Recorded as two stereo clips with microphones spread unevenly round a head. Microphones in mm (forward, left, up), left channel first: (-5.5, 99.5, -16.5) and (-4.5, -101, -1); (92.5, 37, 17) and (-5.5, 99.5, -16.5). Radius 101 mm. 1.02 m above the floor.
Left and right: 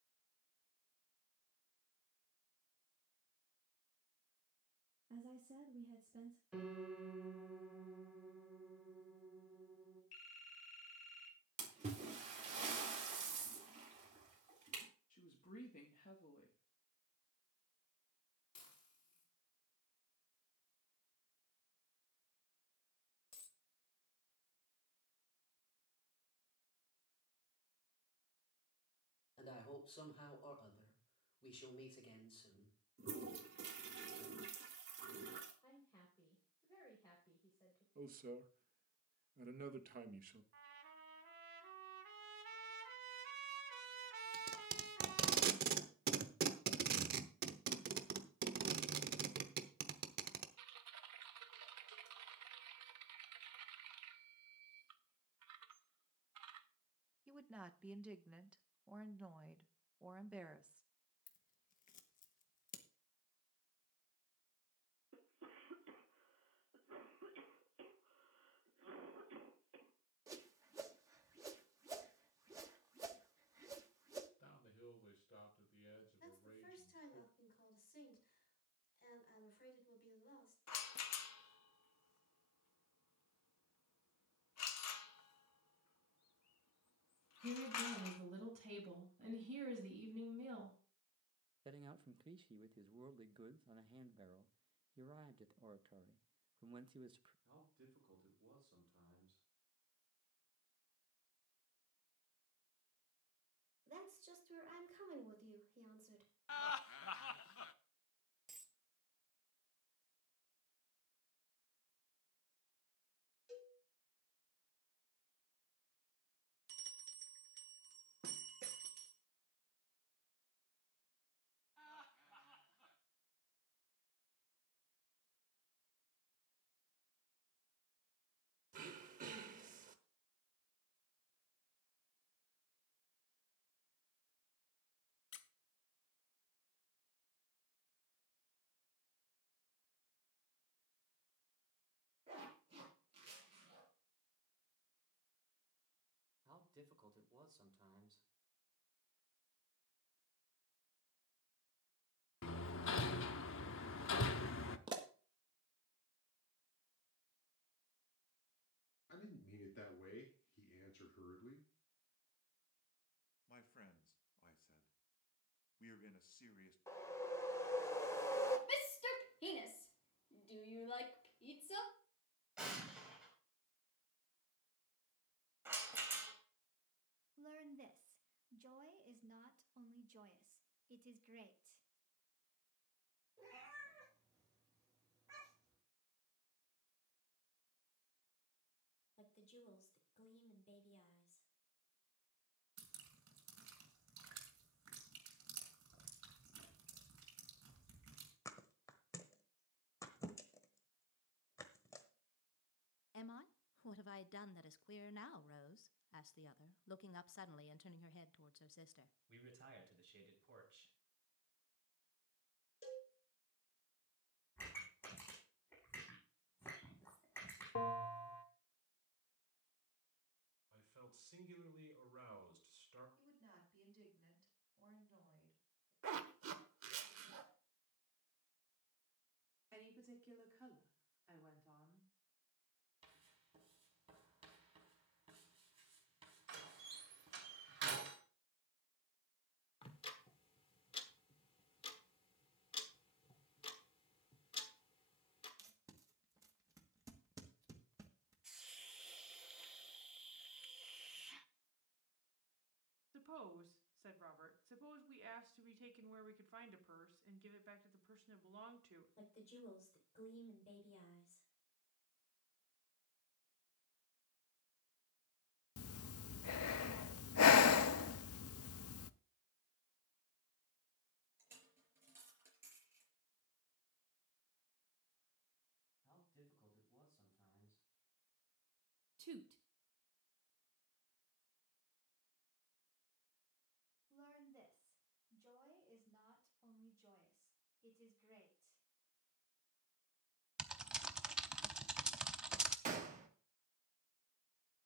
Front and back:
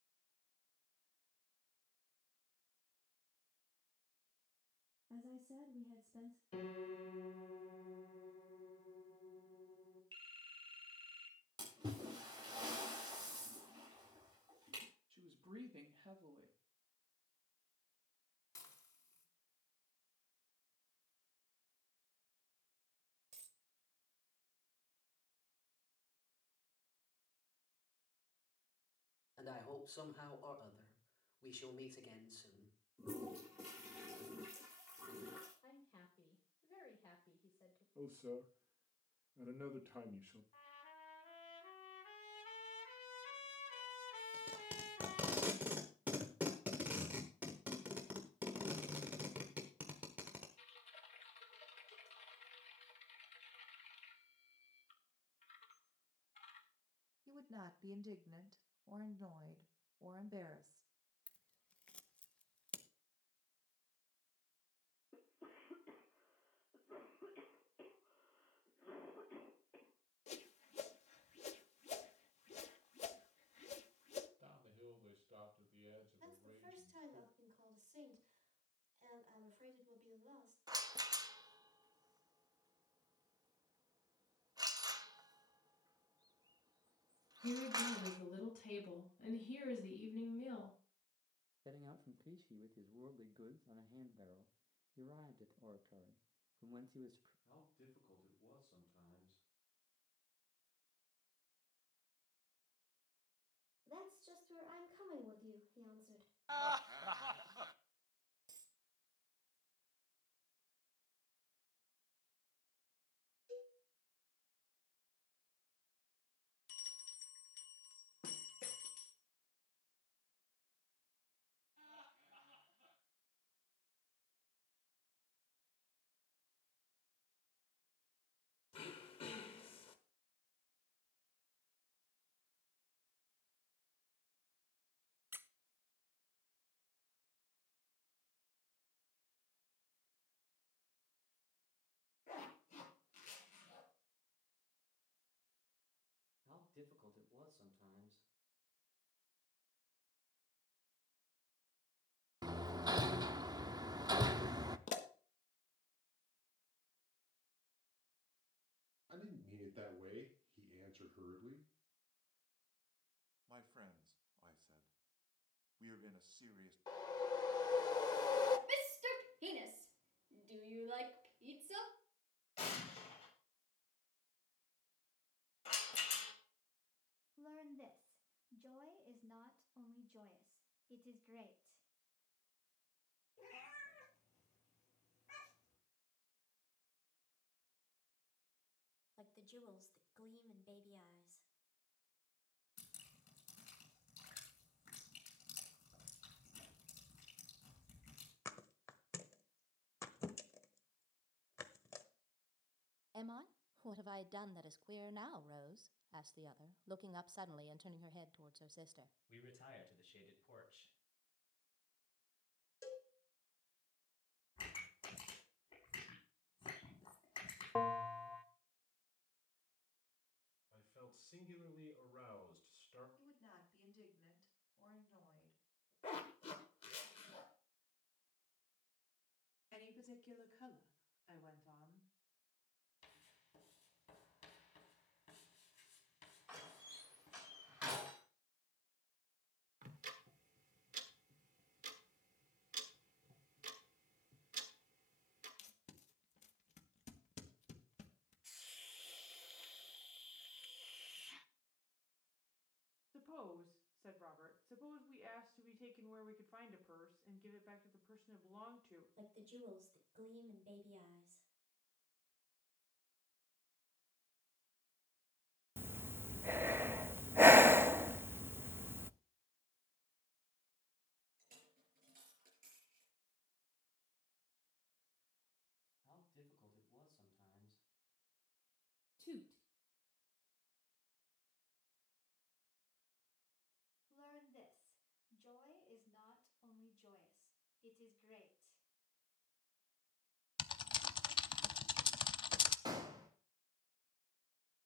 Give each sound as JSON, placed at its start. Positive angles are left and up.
{"t": 5.1, "sound": "a woman speaking", "azimuth_deg": -140, "distance_m": 1.9}
{"t": 6.5, "sound": "a piano", "azimuth_deg": -5, "distance_m": 4.0}
{"t": 10.1, "sound": "a phone ringing", "azimuth_deg": 105, "distance_m": 3.5}
{"t": 11.6, "sound": "a splash", "azimuth_deg": -145, "distance_m": 4.0}
{"t": 15.1, "sound": "a woman speaking", "azimuth_deg": 135, "distance_m": 1.7}
{"t": 18.6, "sound": "dishes clattering", "azimuth_deg": 25, "distance_m": 5.0}
{"t": 23.3, "sound": "a dropped coin", "azimuth_deg": 145, "distance_m": 0.9}
{"t": 29.4, "sound": "a man speaking", "azimuth_deg": 25, "distance_m": 4.5}
{"t": 33.0, "sound": "a toilet flushing", "azimuth_deg": -125, "distance_m": 3.0}
{"t": 35.6, "sound": "a woman speaking", "azimuth_deg": 15, "distance_m": 4.5}
{"t": 38.0, "sound": "a man speaking", "azimuth_deg": -140, "distance_m": 1.3}
{"t": 40.5, "sound": "a trumpet", "azimuth_deg": -60, "distance_m": 2.5}
{"t": 44.3, "sound": "tape being pulled", "azimuth_deg": -125, "distance_m": 1.1}
{"t": 50.6, "sound": "typing on a keyboard", "azimuth_deg": -85, "distance_m": 0.9}
{"t": 57.3, "sound": "a woman speaking", "azimuth_deg": -175, "distance_m": 0.8}
{"t": 61.3, "sound": "scissors", "azimuth_deg": 60, "distance_m": 1.0}
{"t": 65.1, "sound": "a cough", "azimuth_deg": -115, "distance_m": 1.5}
{"t": 70.3, "sound": "a whoosh", "azimuth_deg": -15, "distance_m": 0.9}
{"t": 74.4, "sound": "a man speaking", "azimuth_deg": 145, "distance_m": 4.5}
{"t": 76.2, "sound": "a woman speaking", "azimuth_deg": 140, "distance_m": 5.5}
{"t": 80.7, "sound": "a rattle", "azimuth_deg": 95, "distance_m": 1.1}
{"t": 87.4, "sound": "a woman speaking", "azimuth_deg": -30, "distance_m": 5.5}
{"t": 91.7, "sound": "a man speaking", "azimuth_deg": -155, "distance_m": 0.8}
{"t": 97.5, "sound": "a man speaking", "azimuth_deg": -60, "distance_m": 4.5}
{"t": 103.9, "sound": "a woman speaking", "azimuth_deg": -145, "distance_m": 5.0}
{"t": 106.5, "sound": "laughter", "azimuth_deg": 100, "distance_m": 0.9}
{"t": 108.5, "sound": "a dropped coin", "azimuth_deg": -165, "distance_m": 1.0}
{"t": 113.5, "sound": "a cowbell", "azimuth_deg": 180, "distance_m": 7.0}
{"t": 116.7, "sound": "a bell", "azimuth_deg": -45, "distance_m": 1.3}
{"t": 121.8, "sound": "laughter", "azimuth_deg": 180, "distance_m": 8.0}
{"t": 128.7, "sound": "throat clearing", "azimuth_deg": -50, "distance_m": 1.1}
{"t": 135.3, "sound": "a squeak", "azimuth_deg": 65, "distance_m": 0.7}
{"t": 142.3, "sound": "a zipper", "azimuth_deg": -25, "distance_m": 8.5}
{"t": 146.4, "sound": "a man speaking", "azimuth_deg": -160, "distance_m": 3.5}
{"t": 152.4, "sound": "hammering", "azimuth_deg": 85, "distance_m": 0.8}
{"t": 154.9, "sound": "a pop", "azimuth_deg": -20, "distance_m": 1.4}
{"t": 159.1, "sound": "a man speaking", "azimuth_deg": 125, "distance_m": 2.0}
{"t": 163.5, "sound": "a man speaking", "azimuth_deg": 125, "distance_m": 1.4}
{"t": 166.9, "sound": "a whoosh", "azimuth_deg": 15, "distance_m": 1.4}
{"t": 168.7, "sound": "a shout", "azimuth_deg": 150, "distance_m": 3.0}
{"t": 172.6, "sound": "an explosion", "azimuth_deg": -5, "distance_m": 5.5}
{"t": 175.7, "sound": "a rattle", "azimuth_deg": -10, "distance_m": 3.5}
{"t": 177.4, "sound": "a woman speaking", "azimuth_deg": -140, "distance_m": 1.4}
{"t": 183.4, "sound": "a cat meowing", "azimuth_deg": -15, "distance_m": 9.5}
{"t": 189.2, "sound": "a woman speaking", "azimuth_deg": 30, "distance_m": 3.0}
{"t": 192.8, "sound": "dripping", "azimuth_deg": -60, "distance_m": 5.5}
{"t": 198.4, "sound": "a thud", "azimuth_deg": 15, "distance_m": 1.1}
{"t": 203.1, "sound": "a woman speaking", "azimuth_deg": 105, "distance_m": 0.7}
{"t": 209.3, "sound": "a man speaking", "azimuth_deg": -50, "distance_m": 4.5}
{"t": 212.8, "sound": "a cowbell", "azimuth_deg": 25, "distance_m": 5.0}
{"t": 214.6, "sound": "a pop", "azimuth_deg": 10, "distance_m": 9.5}
{"t": 217.8, "sound": "a bell", "azimuth_deg": 50, "distance_m": 1.4}
{"t": 220.7, "sound": "a man speaking", "azimuth_deg": -70, "distance_m": 4.5}
{"t": 223.2, "sound": "a woman speaking", "azimuth_deg": -35, "distance_m": 8.5}
{"t": 226.0, "sound": "a zipper", "azimuth_deg": -80, "distance_m": 1.5}
{"t": 229.7, "sound": "a woman speaking", "azimuth_deg": -10, "distance_m": 2.5}
{"t": 233.0, "sound": "writing", "azimuth_deg": -25, "distance_m": 4.5}
{"t": 236.5, "sound": "a door slam", "azimuth_deg": -125, "distance_m": 4.0}
{"t": 239.8, "sound": "ticking", "azimuth_deg": 155, "distance_m": 1.5}
{"t": 245.6, "sound": "tape being pulled", "azimuth_deg": -15, "distance_m": 1.3}
{"t": 248.4, "sound": "a hiss", "azimuth_deg": 175, "distance_m": 0.5}
{"t": 253.1, "sound": "a woman speaking", "azimuth_deg": -125, "distance_m": 2.0}
{"t": 259.2, "sound": "a woman speaking", "azimuth_deg": 150, "distance_m": 4.5}
{"t": 265.8, "sound": "breathing", "azimuth_deg": 70, "distance_m": 0.5}
{"t": 271.4, "sound": "a dropped coin", "azimuth_deg": -165, "distance_m": 5.5}
{"t": 276.0, "sound": "a man speaking", "azimuth_deg": 15, "distance_m": 7.5}
{"t": 279.2, "sound": "a woman speaking", "azimuth_deg": -110, "distance_m": 0.9}
{"t": 284.1, "sound": "a woman speaking", "azimuth_deg": -15, "distance_m": 6.5}
{"t": 290.6, "sound": "typing on a keyboard", "azimuth_deg": -5, "distance_m": 0.7}
{"t": 292.9, "sound": "a gunshot", "azimuth_deg": -145, "distance_m": 1.9}